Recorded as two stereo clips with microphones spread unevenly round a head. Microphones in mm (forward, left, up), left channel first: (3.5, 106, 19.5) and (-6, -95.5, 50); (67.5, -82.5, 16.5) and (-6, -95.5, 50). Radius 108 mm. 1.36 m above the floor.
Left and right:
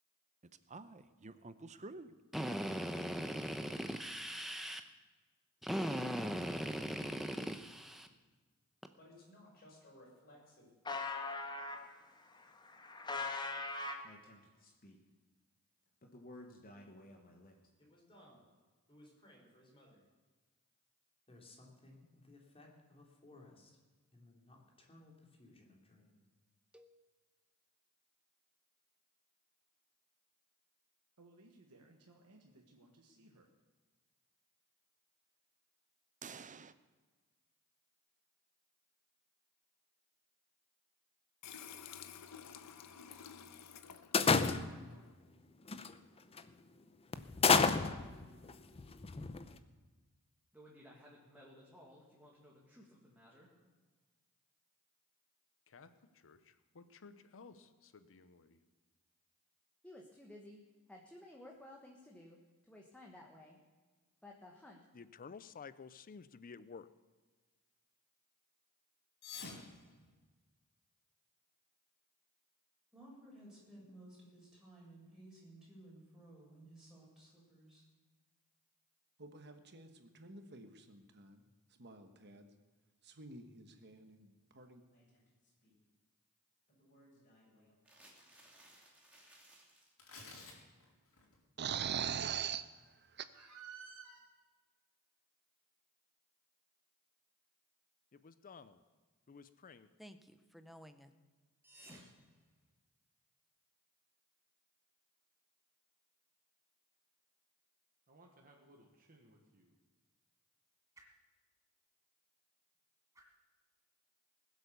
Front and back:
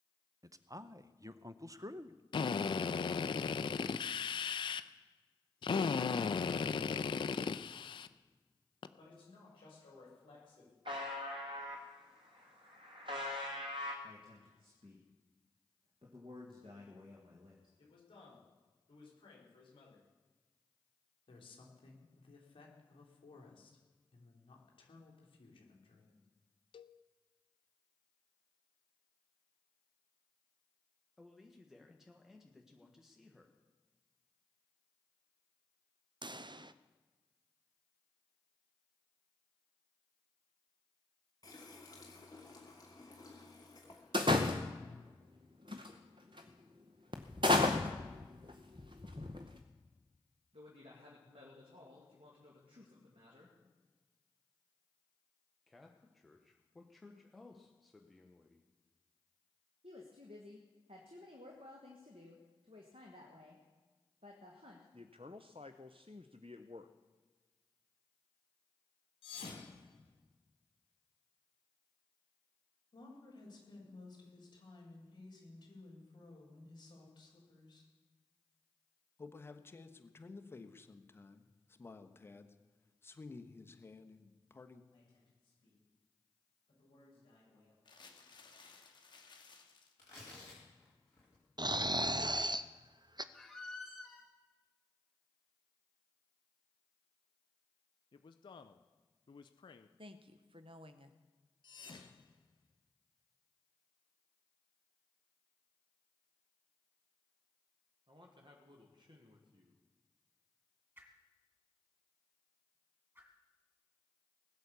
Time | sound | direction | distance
0.4 | a man speaking | 145° right | 0.6 m
2.3 | a drill | 15° right | 0.5 m
9.0 | a man speaking | 40° left | 6.5 m
10.8 | a buzzer | 160° left | 1.3 m
14.0 | a man speaking | 135° left | 1.5 m
17.8 | a man speaking | 20° left | 5 m
21.3 | a man speaking | 20° left | 3 m
26.7 | a cowbell | 15° right | 0.6 m
31.2 | a man speaking | 80° right | 1.5 m
36.2 | a pop | 140° right | 0.6 m
41.4 | a running tap | 95° left | 0.8 m
44.1 | a door slam | 155° left | 0.6 m
50.5 | a man speaking | 175° right | 2.5 m
55.7 | a man speaking | 95° left | 1.0 m
59.8 | a woman speaking | 170° left | 1.4 m
64.9 | a man speaking | 140° left | 0.5 m
69.2 | a thud | 45° left | 2.5 m
72.9 | a woman speaking | 5° right | 7.5 m
79.2 | a man speaking | 55° right | 1.4 m
84.9 | a man speaking | 30° left | 7.5 m
87.8 | crumpling | 10° right | 2.5 m
90.0 | tearing paper | 70° left | 4 m
91.6 | snoring | 130° right | 0.6 m
93.3 | a squeak | 80° right | 3 m
98.1 | a man speaking | 35° left | 0.5 m
100.0 | a woman speaking | straight behind | 0.7 m
101.6 | a thud | 20° right | 2.5 m
108.1 | a man speaking | 145° right | 1.7 m
111.0 | a whoosh | 155° right | 1.8 m